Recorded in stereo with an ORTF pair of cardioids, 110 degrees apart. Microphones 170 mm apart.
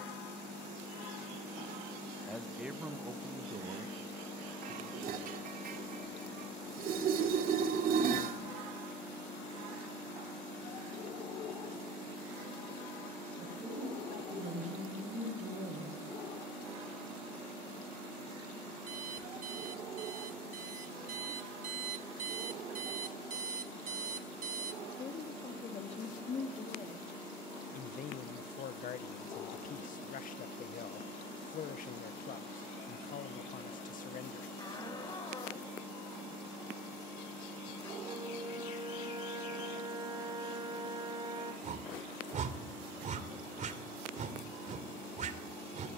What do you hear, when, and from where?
2.3 s a man speaking: 5° left, 1.2 m; by 4.0 s 45° right, 1.5 m
4.6 s dishes clattering: 60° right, 3 m
13.4 s a woman speaking: 45° right, 8.5 m
18.9 s an alarm clock: 55° right, 1.5 m
24.8 s a woman speaking: 40° left, 3 m
27.7 s a man speaking: 55° left, 1.4 m
34.6 s a shout: 25° left, 7 m
38.0 s a flute: 25° right, 5 m
41.6 s a whoosh: 50° right, 2.5 m